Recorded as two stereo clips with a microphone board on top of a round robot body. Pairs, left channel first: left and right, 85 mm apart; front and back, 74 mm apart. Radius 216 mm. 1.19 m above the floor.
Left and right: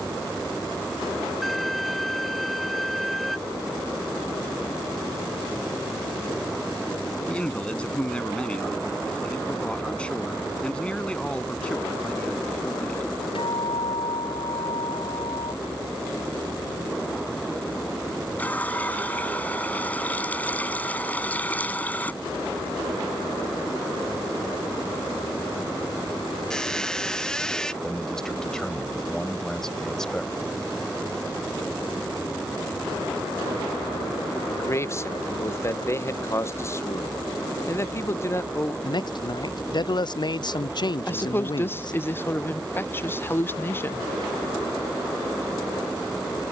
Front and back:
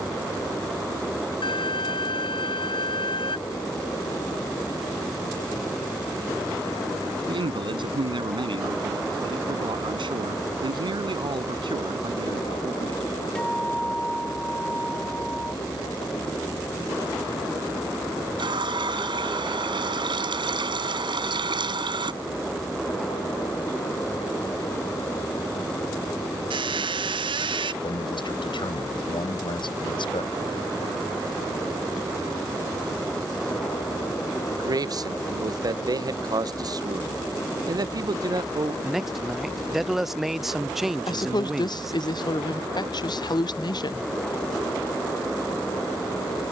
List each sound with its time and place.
1.4 s a violin: straight ahead
7.3 s a man speaking: 170° left
13.3 s a guitar: 80° left
18.4 s a running tap: 165° left
26.5 s a squeak: 175° left
27.8 s a man speaking: 5° left
34.5 s a man speaking: 150° left
38.8 s a man speaking: 95° left
41.1 s a woman speaking: 25° left